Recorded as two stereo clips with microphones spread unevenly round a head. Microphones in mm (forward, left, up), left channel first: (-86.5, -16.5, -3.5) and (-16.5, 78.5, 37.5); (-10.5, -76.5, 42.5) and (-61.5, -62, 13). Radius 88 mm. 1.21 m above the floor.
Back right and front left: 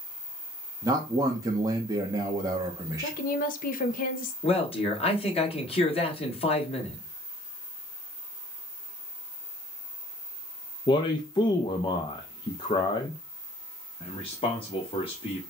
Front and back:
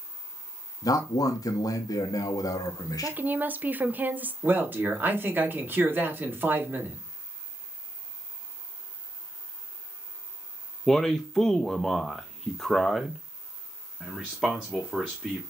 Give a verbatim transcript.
Not one can land there now without our permission. Reckon you must be from Kansas. Well, dear, I think I can cure that in five minutes. What a fool am I, he cried. I am responsible for his fever.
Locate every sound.
0.8 s a man speaking: 25° right, 0.7 m
3.0 s a woman speaking: 130° right, 0.5 m
4.4 s a man speaking: 155° right, 1.8 m
10.9 s a man speaking: 125° right, 0.6 m
14.0 s a man speaking: 135° right, 1.2 m